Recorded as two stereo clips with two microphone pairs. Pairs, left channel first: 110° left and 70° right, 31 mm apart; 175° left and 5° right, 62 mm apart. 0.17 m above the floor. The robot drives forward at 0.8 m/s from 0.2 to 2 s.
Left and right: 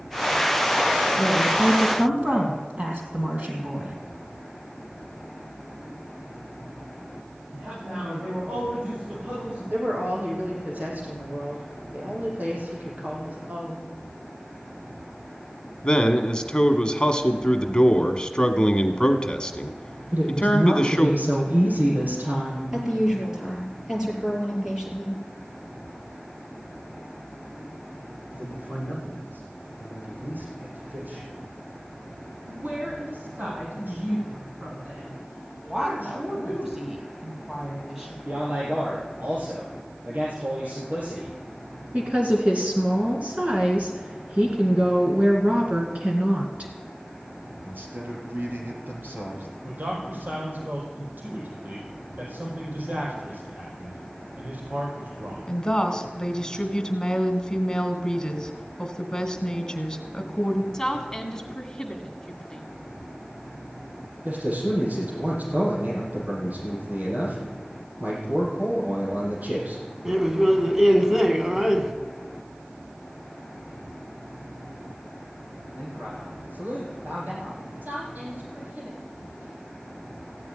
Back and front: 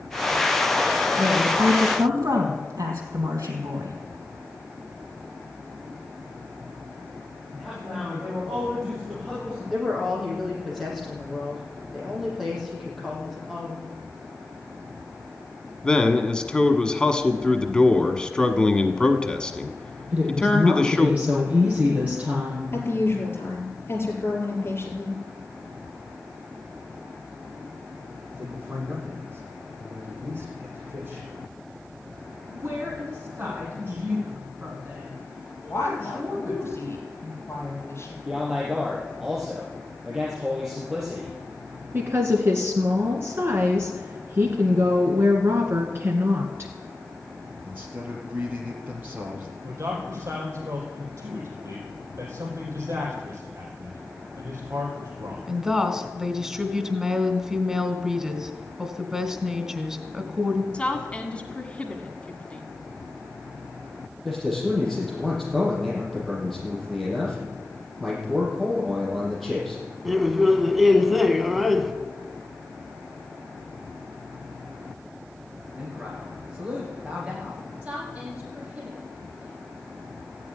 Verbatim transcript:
"Where did the pointer come from?" asked the Martian boy. They were all he really possessed in the world. The only place he could call his home. Then, as Toad was hustled through the door, struggling and protesting, he turned to the shoulder. So easy this time. At the usual time, answered Merlin impatiently. Where in the sky did you come from then? Why, poor Goosey? Inquired Bishop. Be on thy guard, also, against holy simplicity. Because of his small size, he can go where Robert cannot. Instead of reading it themselves. The Doctor Silence felt intuitively that something disastrous had happened, and his heart was wrong. And thus they distribute male and female breeders of the best natures according. South End is prohibited, Kipling. Just as soon as it's once going, they have to burn smoothly enough. Might pour coal oil on the chips. It was really the in thing, all right? And cry. Salute, bow down. South End is prohibited.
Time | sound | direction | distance
1.2 | a woman speaking | 25° right | 5 m
7.5 | a man speaking | 90° right | 8 m
9.7 | a woman speaking | 95° right | 6 m
15.8 | a man speaking | 120° left | 1.1 m
20.1 | a woman speaking | 75° right | 6.5 m
22.7 | a woman speaking | 140° right | 4 m
28.3 | a man speaking | 60° right | 6.5 m
32.5 | a woman speaking | 60° right | 7 m
35.7 | a woman speaking | 140° right | 4.5 m
38.2 | a man speaking | 90° right | 4 m
41.9 | a woman speaking | 40° right | 2 m
47.6 | a man speaking | 65° right | 4.5 m
49.6 | a man speaking | 45° right | 5 m
55.5 | a woman speaking | 70° left | 1.6 m
60.7 | a woman speaking | 150° left | 1.7 m
64.2 | a man speaking | 100° right | 7 m
70.0 | a man speaking | 85° right | 1.1 m
75.8 | a man speaking | 75° right | 7.5 m
77.8 | a woman speaking | 70° right | 8 m